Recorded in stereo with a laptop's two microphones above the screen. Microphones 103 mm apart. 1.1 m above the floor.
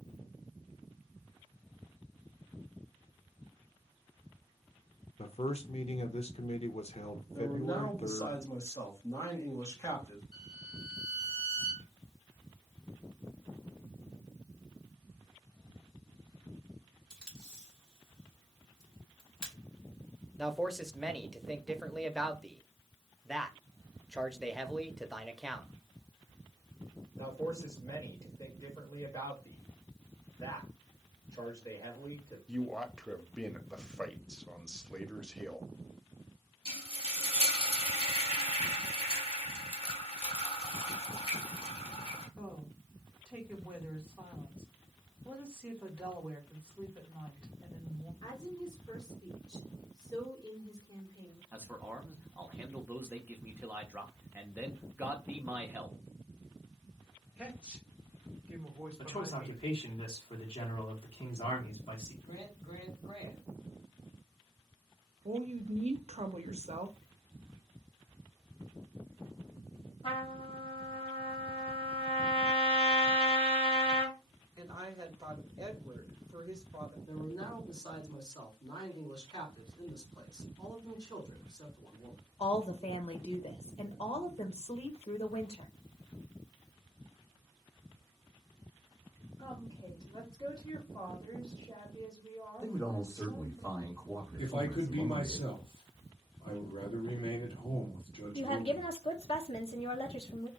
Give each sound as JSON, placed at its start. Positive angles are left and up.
{"t": 5.2, "sound": "a man speaking", "side_deg": 75, "distance_m": 0.6}
{"t": 7.3, "sound": "a man speaking", "side_deg": 30, "distance_m": 1.4}
{"t": 10.3, "sound": "a violin", "side_deg": 60, "distance_m": 1.1}
{"t": 17.1, "sound": "tape being pulled", "side_deg": 5, "distance_m": 1.6}
{"t": 20.4, "sound": "a man speaking", "side_deg": -5, "distance_m": 0.7}
{"t": 27.2, "sound": "a man speaking", "side_deg": 30, "distance_m": 2.0}
{"t": 32.5, "sound": "a man speaking", "side_deg": 5, "distance_m": 0.7}
{"t": 36.6, "sound": "frying", "side_deg": 65, "distance_m": 1.9}
{"t": 42.4, "sound": "a woman speaking", "side_deg": -15, "distance_m": 1.6}
{"t": 48.2, "sound": "a woman speaking", "side_deg": 40, "distance_m": 2.0}
{"t": 51.5, "sound": "a man speaking", "side_deg": -15, "distance_m": 0.7}
{"t": 57.4, "sound": "a man speaking", "side_deg": -10, "distance_m": 1.1}
{"t": 59.0, "sound": "a man speaking", "side_deg": 60, "distance_m": 1.6}
{"t": 62.2, "sound": "a man speaking", "side_deg": 55, "distance_m": 1.9}
{"t": 65.2, "sound": "a woman speaking", "side_deg": -75, "distance_m": 0.5}
{"t": 70.0, "sound": "a trumpet", "side_deg": 50, "distance_m": 2.0}
{"t": 74.6, "sound": "a woman speaking", "side_deg": -35, "distance_m": 0.8}
{"t": 77.1, "sound": "a man speaking", "side_deg": 40, "distance_m": 2.5}
{"t": 82.4, "sound": "a woman speaking", "side_deg": 65, "distance_m": 1.0}
{"t": 89.4, "sound": "a woman speaking", "side_deg": 35, "distance_m": 2.0}
{"t": 92.6, "sound": "a man speaking", "side_deg": 25, "distance_m": 2.0}
{"t": 94.4, "sound": "a man speaking", "side_deg": 55, "distance_m": 1.5}
{"t": 98.3, "sound": "a woman speaking", "side_deg": 60, "distance_m": 0.8}